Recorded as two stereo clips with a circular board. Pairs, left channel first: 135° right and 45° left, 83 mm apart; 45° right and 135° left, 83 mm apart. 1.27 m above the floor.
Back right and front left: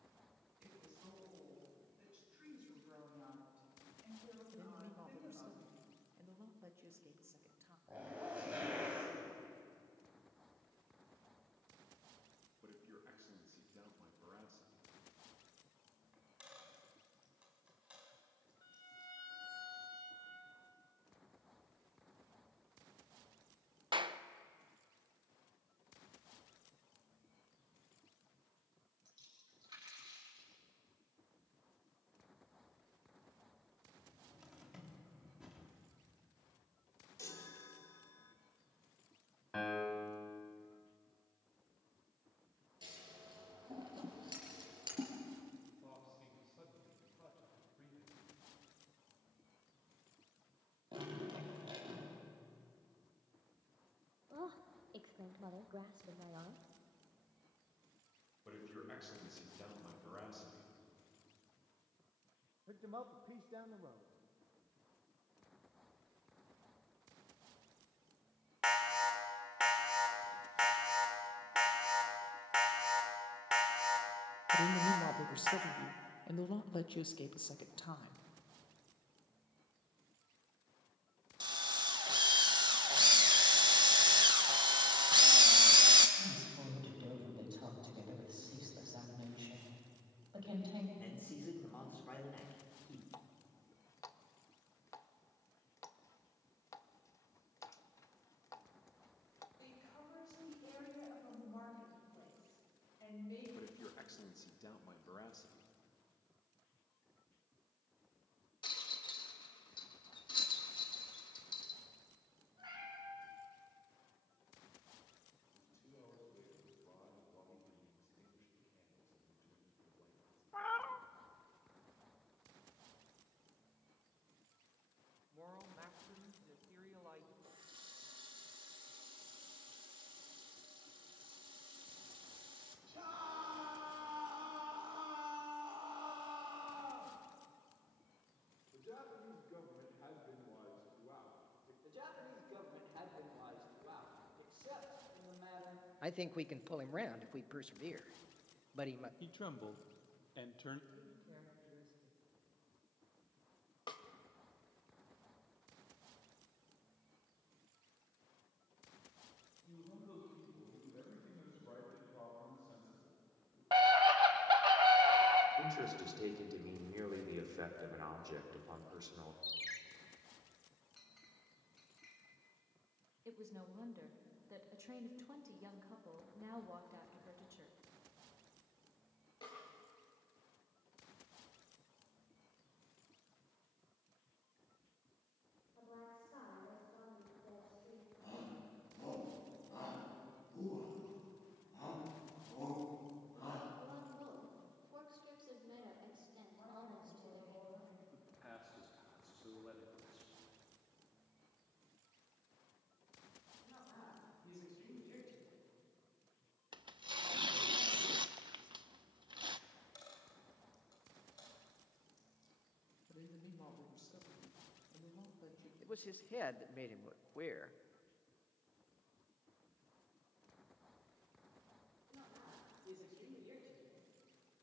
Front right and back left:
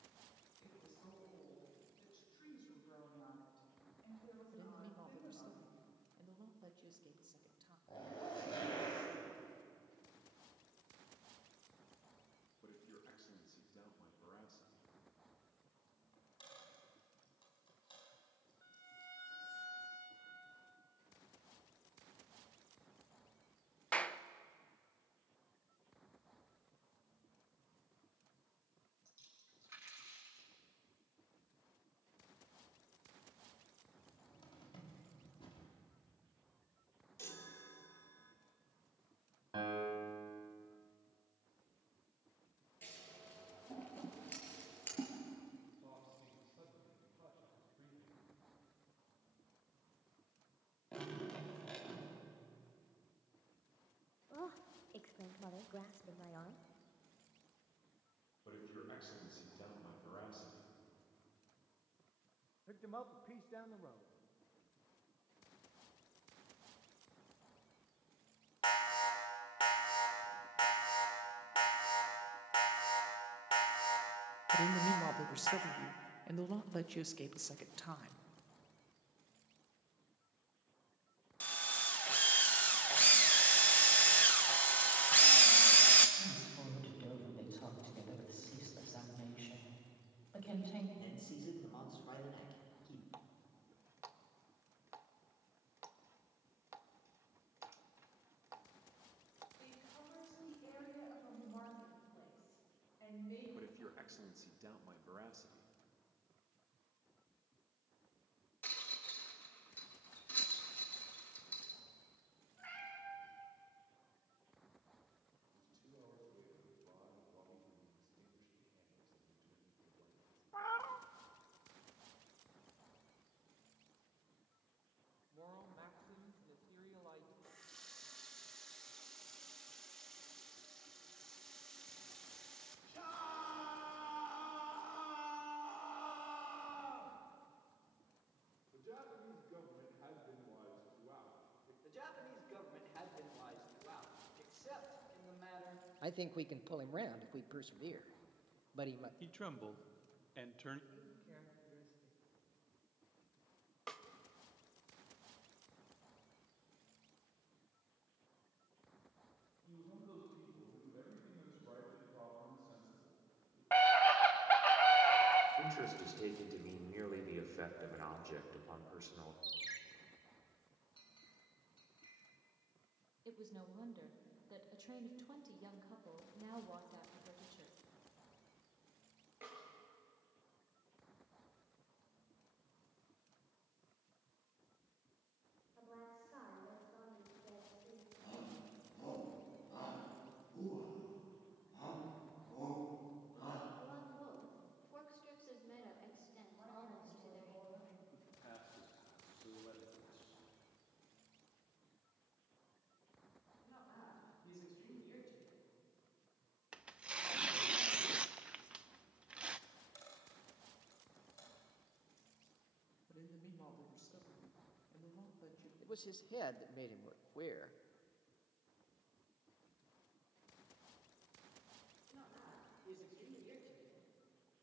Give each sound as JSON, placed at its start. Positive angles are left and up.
{"t": 0.6, "sound": "a woman speaking", "azimuth_deg": -35, "distance_m": 9.5}
{"t": 4.5, "sound": "a woman speaking", "azimuth_deg": 105, "distance_m": 1.7}
{"t": 7.9, "sound": "a zipper", "azimuth_deg": -25, "distance_m": 5.0}
{"t": 12.6, "sound": "a man speaking", "azimuth_deg": -10, "distance_m": 2.5}
{"t": 16.1, "sound": "a dropped coin", "azimuth_deg": -30, "distance_m": 4.0}
{"t": 18.6, "sound": "a violin", "azimuth_deg": -95, "distance_m": 2.5}
{"t": 23.9, "sound": "a clap", "azimuth_deg": 30, "distance_m": 0.6}
{"t": 29.1, "sound": "a splash", "azimuth_deg": 80, "distance_m": 7.5}
{"t": 34.0, "sound": "a cupboard door", "azimuth_deg": -35, "distance_m": 3.5}
{"t": 37.2, "sound": "a chime", "azimuth_deg": -95, "distance_m": 1.2}
{"t": 39.5, "sound": "a piano", "azimuth_deg": 140, "distance_m": 2.5}
{"t": 42.8, "sound": "scissors", "azimuth_deg": 20, "distance_m": 5.0}
{"t": 45.7, "sound": "a man speaking", "azimuth_deg": 150, "distance_m": 6.0}
{"t": 50.9, "sound": "dripping", "azimuth_deg": 35, "distance_m": 4.0}
{"t": 54.3, "sound": "a woman speaking", "azimuth_deg": 15, "distance_m": 1.3}
{"t": 58.5, "sound": "a man speaking", "azimuth_deg": -45, "distance_m": 7.0}
{"t": 62.7, "sound": "a man speaking", "azimuth_deg": 25, "distance_m": 0.9}
{"t": 68.6, "sound": "an alarm", "azimuth_deg": -35, "distance_m": 3.0}
{"t": 74.5, "sound": "a woman speaking", "azimuth_deg": -135, "distance_m": 1.0}
{"t": 81.4, "sound": "a drill", "azimuth_deg": 25, "distance_m": 1.4}
{"t": 86.2, "sound": "a woman speaking", "azimuth_deg": 25, "distance_m": 6.0}
{"t": 91.0, "sound": "a man speaking", "azimuth_deg": -65, "distance_m": 3.5}
{"t": 93.1, "sound": "a running tap", "azimuth_deg": -175, "distance_m": 0.7}
{"t": 99.6, "sound": "a woman speaking", "azimuth_deg": -90, "distance_m": 8.0}
{"t": 103.5, "sound": "a man speaking", "azimuth_deg": -175, "distance_m": 1.8}
{"t": 108.6, "sound": "a rattle", "azimuth_deg": -115, "distance_m": 1.6}
{"t": 112.6, "sound": "a cat meowing", "azimuth_deg": 20, "distance_m": 4.0}
{"t": 115.4, "sound": "a man speaking", "azimuth_deg": 170, "distance_m": 5.0}
{"t": 120.5, "sound": "a cat meowing", "azimuth_deg": -70, "distance_m": 0.7}
{"t": 125.3, "sound": "a woman speaking", "azimuth_deg": 110, "distance_m": 1.9}
{"t": 127.4, "sound": "a running tap", "azimuth_deg": 40, "distance_m": 1.4}
{"t": 132.9, "sound": "a scream", "azimuth_deg": 25, "distance_m": 5.5}
{"t": 138.7, "sound": "a man speaking", "azimuth_deg": 180, "distance_m": 3.0}
{"t": 141.8, "sound": "a man speaking", "azimuth_deg": 45, "distance_m": 4.5}
{"t": 146.0, "sound": "a man speaking", "azimuth_deg": 125, "distance_m": 0.7}
{"t": 149.2, "sound": "a man speaking", "azimuth_deg": -125, "distance_m": 1.0}
{"t": 150.9, "sound": "a man speaking", "azimuth_deg": 60, "distance_m": 5.0}
{"t": 153.9, "sound": "a snare drum", "azimuth_deg": -130, "distance_m": 1.1}
{"t": 159.7, "sound": "a man speaking", "azimuth_deg": 175, "distance_m": 6.5}
{"t": 163.7, "sound": "a scream", "azimuth_deg": 20, "distance_m": 1.2}
{"t": 165.6, "sound": "a man speaking", "azimuth_deg": 85, "distance_m": 3.0}
{"t": 169.4, "sound": "a ringtone", "azimuth_deg": 175, "distance_m": 1.2}
{"t": 171.0, "sound": "a clink", "azimuth_deg": -45, "distance_m": 4.5}
{"t": 173.2, "sound": "a woman speaking", "azimuth_deg": 100, "distance_m": 2.0}
{"t": 179.4, "sound": "a snare drum", "azimuth_deg": -160, "distance_m": 7.5}
{"t": 185.8, "sound": "a woman speaking", "azimuth_deg": -140, "distance_m": 5.0}
{"t": 188.2, "sound": "a shout", "azimuth_deg": -85, "distance_m": 9.0}
{"t": 193.8, "sound": "a woman speaking", "azimuth_deg": 25, "distance_m": 5.0}
{"t": 196.6, "sound": "a woman speaking", "azimuth_deg": -145, "distance_m": 9.0}
{"t": 198.1, "sound": "a man speaking", "azimuth_deg": -45, "distance_m": 2.5}
{"t": 203.6, "sound": "a woman speaking", "azimuth_deg": -90, "distance_m": 7.0}
{"t": 206.7, "sound": "tearing paper", "azimuth_deg": 60, "distance_m": 0.5}
{"t": 209.7, "sound": "a dropped coin", "azimuth_deg": -95, "distance_m": 3.5}
{"t": 213.1, "sound": "a woman speaking", "azimuth_deg": -95, "distance_m": 2.5}
{"t": 215.8, "sound": "a man speaking", "azimuth_deg": -65, "distance_m": 0.6}
{"t": 222.1, "sound": "a woman speaking", "azimuth_deg": 75, "distance_m": 4.5}